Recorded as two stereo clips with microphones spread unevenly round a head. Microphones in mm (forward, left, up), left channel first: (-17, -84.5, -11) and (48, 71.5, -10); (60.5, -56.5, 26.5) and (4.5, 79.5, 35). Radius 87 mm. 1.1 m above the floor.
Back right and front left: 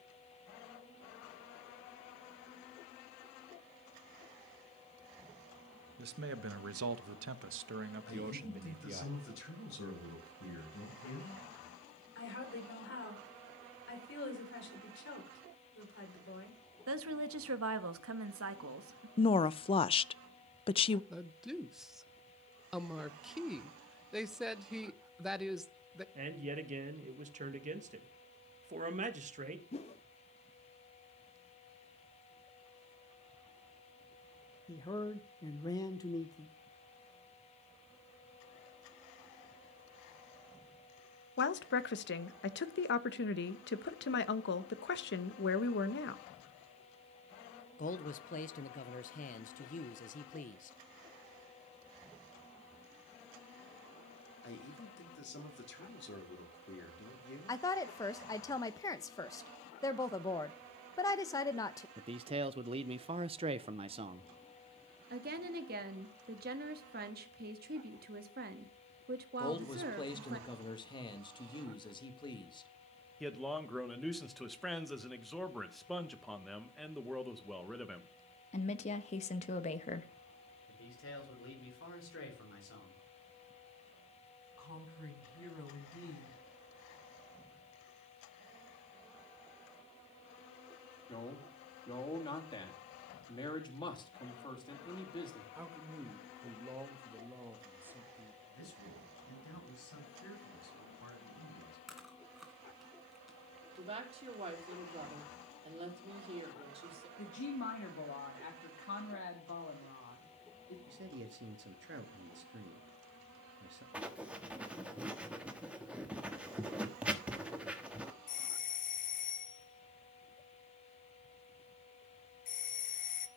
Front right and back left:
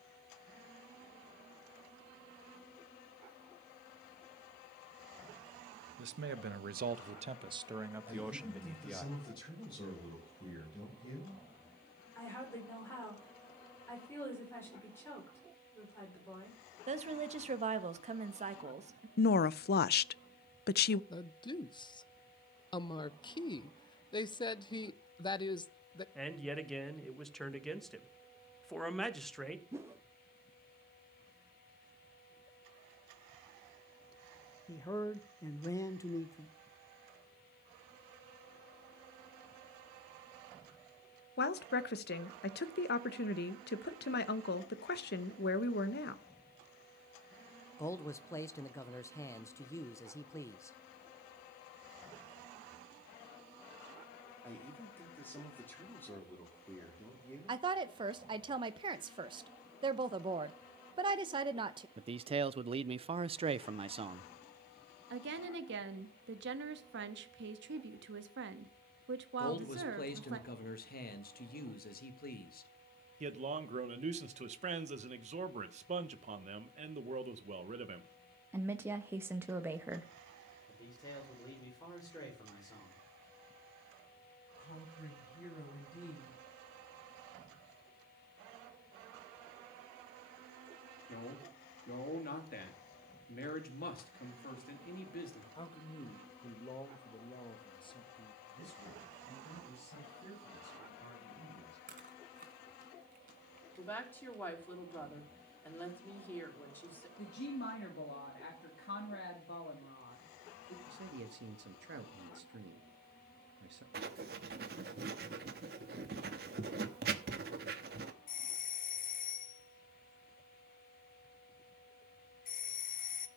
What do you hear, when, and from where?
6.0 s a man speaking: 110° left, 0.9 m; by 9.1 s 15° left, 1.3 m
8.1 s a man speaking: 135° right, 7 m
12.2 s a woman speaking: 145° right, 4.5 m
16.9 s a woman speaking: 65° left, 1.4 m
19.2 s a woman speaking: 50° right, 0.5 m
21.1 s a woman speaking: 20° right, 0.6 m
26.1 s a man speaking: 20° left, 1.5 m
29.7 s a whoosh: 170° right, 0.7 m
34.7 s a man speaking: 80° right, 0.7 m
41.4 s a woman speaking: 85° right, 1.0 m
47.8 s a man speaking: 125° right, 0.7 m
54.4 s a man speaking: 145° right, 3 m
57.5 s a woman speaking: 175° left, 0.8 m
62.0 s a man speaking: 100° left, 0.6 m
65.1 s a woman speaking: 110° left, 1.4 m
69.4 s a man speaking: 50° right, 1.7 m
73.2 s a man speaking: 160° left, 1.1 m
78.5 s a woman speaking: 170° right, 1.0 m
80.7 s a man speaking: 140° right, 5 m
84.6 s a woman speaking: 115° right, 7.5 m
91.1 s a man speaking: 50° right, 2.5 m
95.5 s a man speaking: 10° right, 1.9 m
98.5 s a man speaking: 125° right, 6 m
101.9 s chewing: 155° left, 1.9 m
103.8 s a woman speaking: 10° left, 4 m
107.2 s a woman speaking: 95° right, 2.5 m
110.9 s a man speaking: 100° left, 1.3 m
113.9 s writing: 150° left, 1.2 m
118.3 s a doorbell: 75° right, 1.1 m